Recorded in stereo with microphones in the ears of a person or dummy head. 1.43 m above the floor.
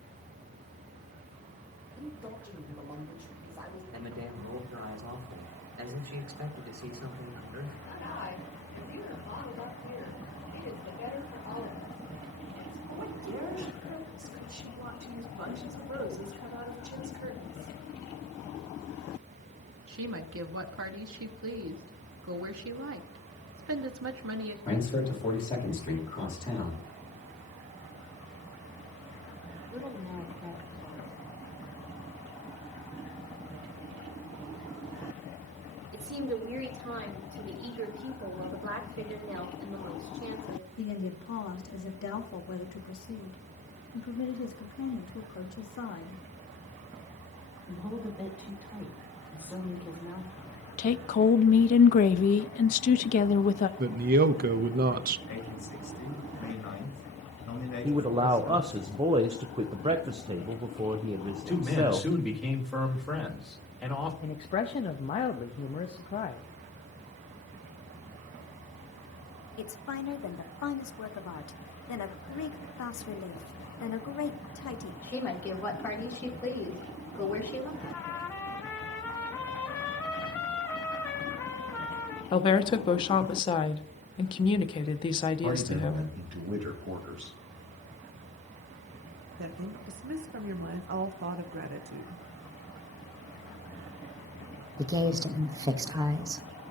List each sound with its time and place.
1.9 s a man speaking: 10° right (ahead or behind), 3 m
3.9 s a man speaking: 75° right (ahead or behind), 2 m
7.8 s a woman speaking: 60° left (ahead or behind), 5 m
12.9 s a woman speaking: 80° right, 2.5 m
19.9 s a woman speaking: 65° right (ahead or behind), 1.1 m
24.6 s a man speaking: 20° left (ahead or behind), 2.5 m
29.7 s a woman speaking: 20° right (ahead or behind), 1.5 m
35.9 s a woman speaking: 75° right (ahead or behind), 3 m
40.8 s a woman speaking: 65° left (ahead or behind), 1.2 m
47.7 s a woman speaking: 5° right (ahead or behind), 3 m
50.8 s a woman speaking: 40° left (ahead or behind), 0.5 m
53.8 s a man speaking: 50° right (ahead or behind), 0.6 m
55.3 s a man speaking: 60° left (ahead or behind), 3.5 m
57.8 s a man speaking: 20° right (ahead or behind), 0.6 m
61.5 s a man speaking: centre (ahead or behind), 1.9 m
64.2 s a man speaking: 30° left (ahead or behind), 0.6 m
69.6 s a woman speaking: 80° left, 0.8 m
75.0 s a woman speaking: 10° left (ahead or behind), 2.5 m
77.8 s a trumpet: 15° left (ahead or behind), 1.4 m
82.3 s a woman speaking: 25° left (ahead or behind), 0.6 m
85.4 s a man speaking: 70° right (ahead or behind), 1.7 m
89.4 s a woman speaking: 50° right (ahead or behind), 0.7 m
94.8 s a woman speaking: 20° right (ahead or behind), 0.8 m